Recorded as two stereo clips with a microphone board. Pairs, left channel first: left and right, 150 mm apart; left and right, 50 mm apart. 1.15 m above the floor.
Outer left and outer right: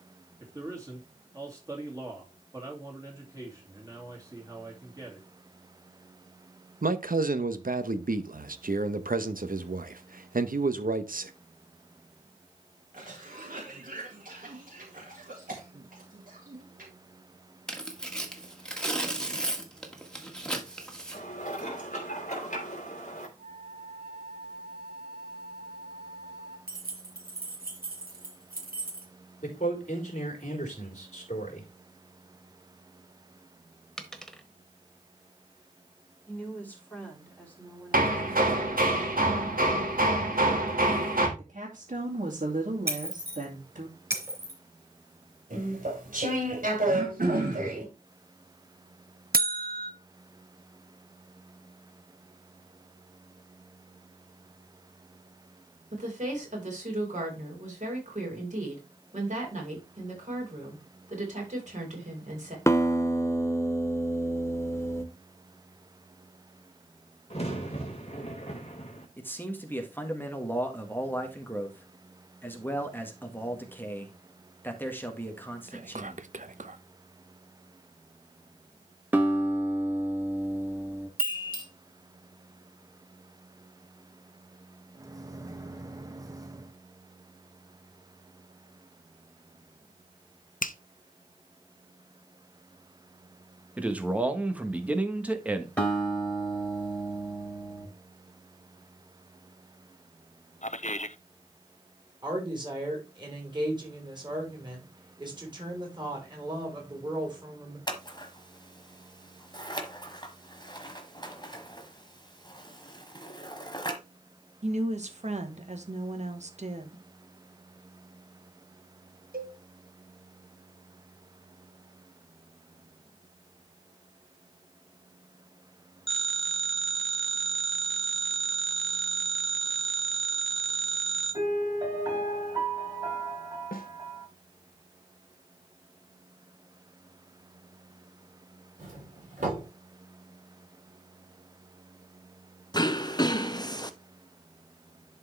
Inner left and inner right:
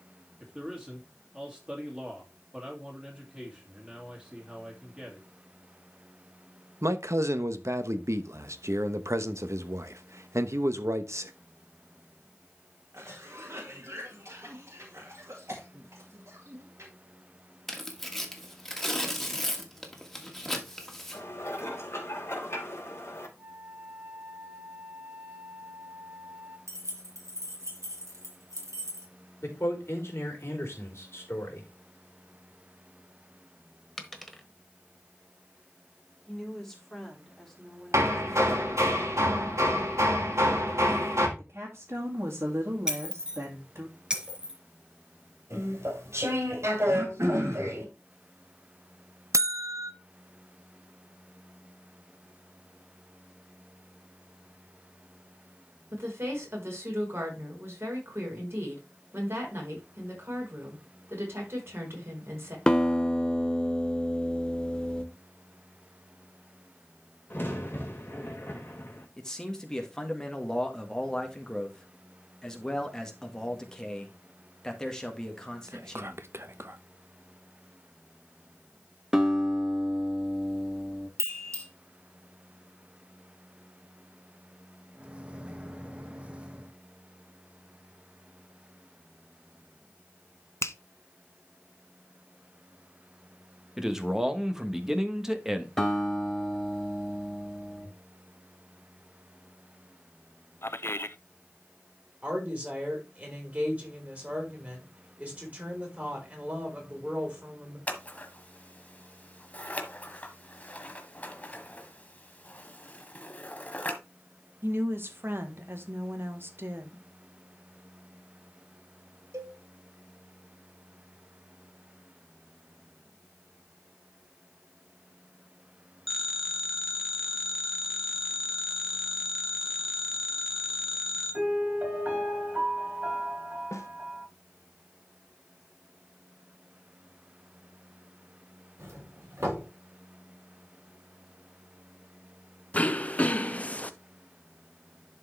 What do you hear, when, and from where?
0.4 s a man speaking: 20° right (ahead or behind), 2.5 m
6.8 s a man speaking: 70° right (ahead or behind), 0.9 m
12.9 s a cough: 70° right (ahead or behind), 2 m
17.7 s tearing paper: 5° left (ahead or behind), 1.5 m
21.1 s dishes clattering: 60° left (ahead or behind), 3 m
23.4 s a flute: 45° right (ahead or behind), 5.5 m
26.7 s keys jangling: 90° right, 2.0 m
29.4 s a man speaking: 55° left (ahead or behind), 3.5 m
34.0 s a dropped coin: 5° left (ahead or behind), 1.1 m
36.3 s a woman speaking: 10° left (ahead or behind), 3.5 m
37.9 s hammering: 75° right (ahead or behind), 1.9 m
41.4 s a woman speaking: 65° right (ahead or behind), 2.5 m
42.9 s breaking glass: 15° right (ahead or behind), 3 m
45.5 s chewing: 65° right (ahead or behind), 2.5 m
46.9 s throat clearing: 75° right (ahead or behind), 2.5 m
49.3 s a buzzer: 80° right, 0.7 m
55.9 s a woman speaking: 55° right (ahead or behind), 4.5 m
62.7 s a guitar: 20° left (ahead or behind), 0.9 m
67.3 s a crack: 45° left (ahead or behind), 2.5 m
69.2 s a man speaking: 15° left (ahead or behind), 1.6 m
75.7 s whispering: 60° right (ahead or behind), 0.8 m
79.1 s a guitar: 10° right (ahead or behind), 1.7 m
81.2 s a chime: 75° right (ahead or behind), 3 m
84.9 s a microwave: 25° right (ahead or behind), 1.0 m
90.6 s a finger snap: 65° left (ahead or behind), 0.5 m
93.8 s a man speaking: 10° right (ahead or behind), 1.2 m
95.8 s a guitar: 10° left (ahead or behind), 4 m
100.6 s a man speaking: 55° left (ahead or behind), 0.5 m
102.2 s a woman speaking: 30° right (ahead or behind), 4 m
107.9 s scissors: 30° left (ahead or behind), 1.3 m
114.6 s a woman speaking: 50° right (ahead or behind), 1.4 m
119.3 s a cowbell: 80° right, 0.9 m
126.1 s a phone ringing: centre (ahead or behind), 1.2 m
131.3 s a piano: 35° right (ahead or behind), 7 m
133.7 s a snare drum: 75° left (ahead or behind), 0.9 m
138.8 s a doorbell: 60° right (ahead or behind), 5.5 m
142.7 s throat clearing: 30° left (ahead or behind), 0.5 m